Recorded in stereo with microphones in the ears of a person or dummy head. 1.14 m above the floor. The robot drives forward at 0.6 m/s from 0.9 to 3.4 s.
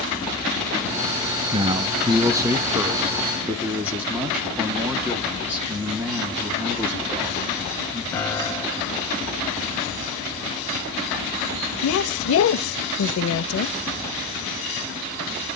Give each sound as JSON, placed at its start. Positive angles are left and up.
{"t": 1.5, "sound": "a man speaking", "side_deg": -35, "distance_m": 0.6}
{"t": 8.1, "sound": "a piano", "side_deg": 15, "distance_m": 3.5}
{"t": 11.8, "sound": "a woman speaking", "side_deg": 90, "distance_m": 1.0}